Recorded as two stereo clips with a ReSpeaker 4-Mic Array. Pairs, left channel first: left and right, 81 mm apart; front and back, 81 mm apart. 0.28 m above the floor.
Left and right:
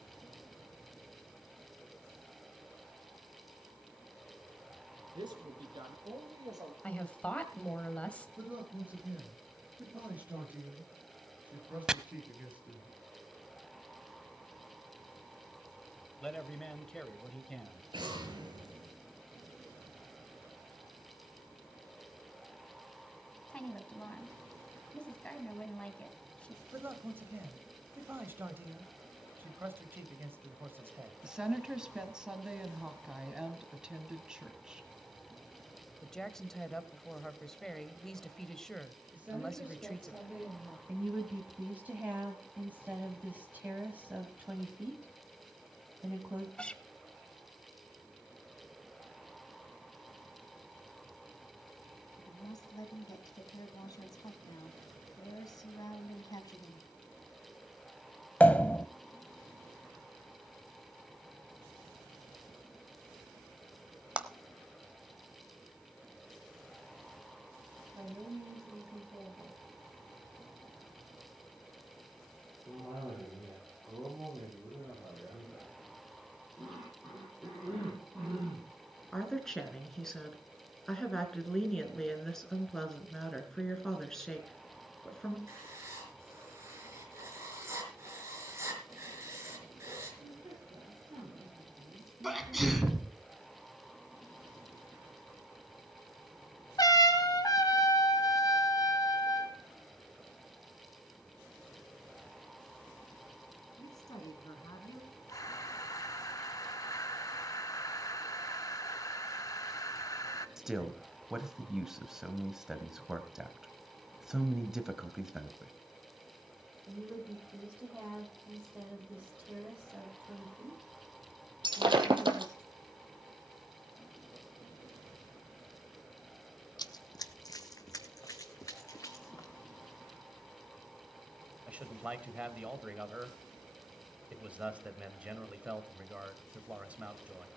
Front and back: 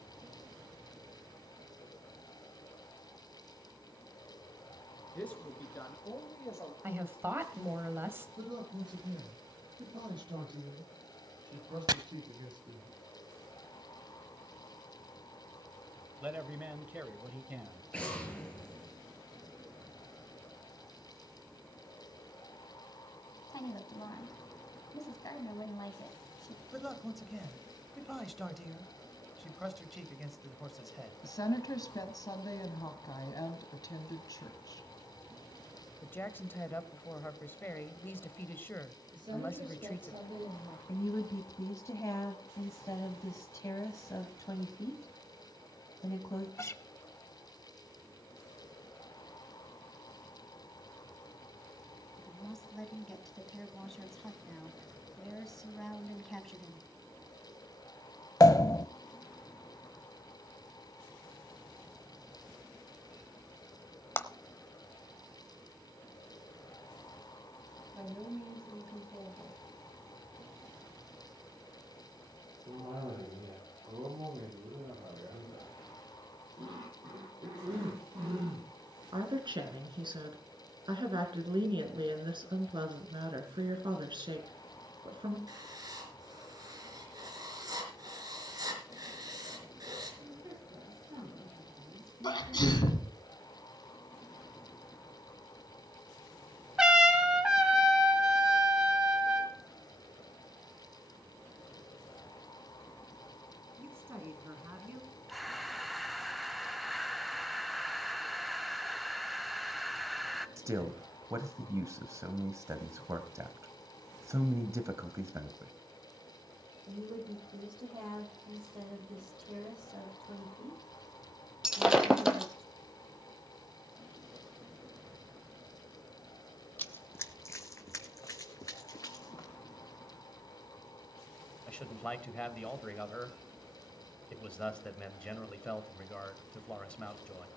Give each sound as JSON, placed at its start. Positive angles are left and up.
{"t": 5.2, "sound": "a man speaking", "azimuth_deg": -75, "distance_m": 3.5}
{"t": 6.8, "sound": "a woman speaking", "azimuth_deg": 150, "distance_m": 1.6}
{"t": 8.4, "sound": "a man speaking", "azimuth_deg": -160, "distance_m": 5.0}
{"t": 11.9, "sound": "chopping", "azimuth_deg": -170, "distance_m": 0.5}
{"t": 16.2, "sound": "a man speaking", "azimuth_deg": 160, "distance_m": 1.1}
{"t": 17.9, "sound": "an explosion", "azimuth_deg": -75, "distance_m": 3.0}
{"t": 23.5, "sound": "a woman speaking", "azimuth_deg": 15, "distance_m": 1.5}
{"t": 26.7, "sound": "a man speaking", "azimuth_deg": -90, "distance_m": 1.5}
{"t": 31.2, "sound": "a woman speaking", "azimuth_deg": -15, "distance_m": 2.0}
{"t": 36.0, "sound": "a woman speaking", "azimuth_deg": 10, "distance_m": 1.0}
{"t": 39.1, "sound": "a woman speaking", "azimuth_deg": -160, "distance_m": 5.5}
{"t": 40.9, "sound": "a woman speaking", "azimuth_deg": -30, "distance_m": 1.6}
{"t": 46.6, "sound": "a guitar", "azimuth_deg": 20, "distance_m": 0.7}
{"t": 52.2, "sound": "a woman speaking", "azimuth_deg": 85, "distance_m": 2.0}
{"t": 58.4, "sound": "a pop", "azimuth_deg": 20, "distance_m": 0.5}
{"t": 64.2, "sound": "a clap", "azimuth_deg": -30, "distance_m": 0.9}
{"t": 68.0, "sound": "a woman speaking", "azimuth_deg": -130, "distance_m": 1.6}
{"t": 72.7, "sound": "a cough", "azimuth_deg": -170, "distance_m": 7.0}
{"t": 79.1, "sound": "a woman speaking", "azimuth_deg": 175, "distance_m": 3.5}
{"t": 85.5, "sound": "writing", "azimuth_deg": -145, "distance_m": 4.5}
{"t": 90.2, "sound": "a woman speaking", "azimuth_deg": -130, "distance_m": 7.0}
{"t": 92.2, "sound": "a sneeze", "azimuth_deg": -5, "distance_m": 2.0}
{"t": 96.8, "sound": "a trumpet", "azimuth_deg": 100, "distance_m": 1.6}
{"t": 103.8, "sound": "a woman speaking", "azimuth_deg": 120, "distance_m": 3.0}
{"t": 105.3, "sound": "breathing", "azimuth_deg": 90, "distance_m": 0.6}
{"t": 110.6, "sound": "a man speaking", "azimuth_deg": -170, "distance_m": 1.2}
{"t": 116.9, "sound": "a woman speaking", "azimuth_deg": -165, "distance_m": 8.5}
{"t": 121.6, "sound": "breaking glass", "azimuth_deg": -100, "distance_m": 1.5}
{"t": 126.8, "sound": "running footsteps", "azimuth_deg": 65, "distance_m": 0.7}
{"t": 131.7, "sound": "a man speaking", "azimuth_deg": -55, "distance_m": 1.2}